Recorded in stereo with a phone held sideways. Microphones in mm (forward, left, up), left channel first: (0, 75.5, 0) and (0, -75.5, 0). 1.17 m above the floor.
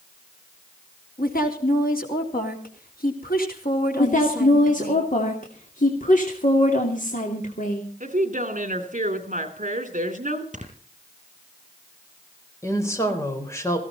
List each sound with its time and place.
1.2 s a woman speaking: 75° left (ahead or behind), 3.5 m
4.0 s a woman speaking: 60° left (ahead or behind), 2.5 m
8.0 s a woman speaking: 55° right (ahead or behind), 3 m
10.5 s snoring: 55° right (ahead or behind), 4.5 m
12.6 s a woman speaking: 20° left (ahead or behind), 4 m